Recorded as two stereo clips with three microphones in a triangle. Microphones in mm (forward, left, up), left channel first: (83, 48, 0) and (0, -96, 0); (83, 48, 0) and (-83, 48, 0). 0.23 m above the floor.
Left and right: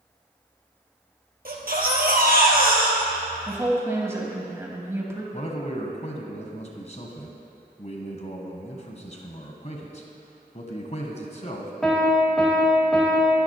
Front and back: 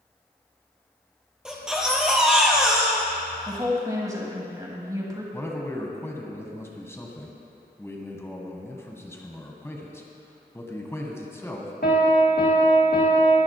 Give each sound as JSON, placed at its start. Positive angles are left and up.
{"t": 1.4, "sound": "a baby crying", "azimuth_deg": -95, "distance_m": 2.5}
{"t": 3.5, "sound": "a woman speaking", "azimuth_deg": -160, "distance_m": 1.6}
{"t": 5.3, "sound": "a man speaking", "azimuth_deg": 65, "distance_m": 1.5}
{"t": 11.8, "sound": "a piano", "azimuth_deg": -25, "distance_m": 3.0}